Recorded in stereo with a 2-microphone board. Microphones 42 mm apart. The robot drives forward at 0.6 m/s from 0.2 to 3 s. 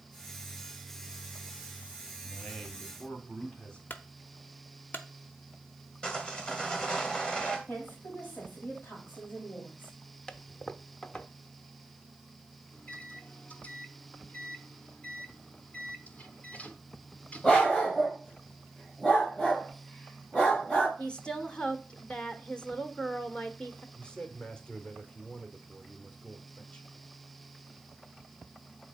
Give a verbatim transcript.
Nee, de poor brute has. Hence the necessity of toxins and wards. He still hoped that his little girl might be... He said, Master, that if you wanted the boy, you must go and fetch him.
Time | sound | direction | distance
2.2 | a man speaking | 30° left (ahead or behind) | 2.0 m
3.9 | a clunk | 50° left (ahead or behind) | 0.7 m
6.0 | sawing | 20° left (ahead or behind) | 1.5 m
7.7 | a woman speaking | 60° left (ahead or behind) | 2.5 m
10.3 | a toilet flushing | 15° left (ahead or behind) | 0.6 m
12.7 | a microwave | 35° left (ahead or behind) | 0.8 m
17.4 | a dog barking | 35° left (ahead or behind) | 5 m
21.0 | a woman speaking | 20° left (ahead or behind) | 0.9 m
23.9 | a man speaking | 20° left (ahead or behind) | 1.4 m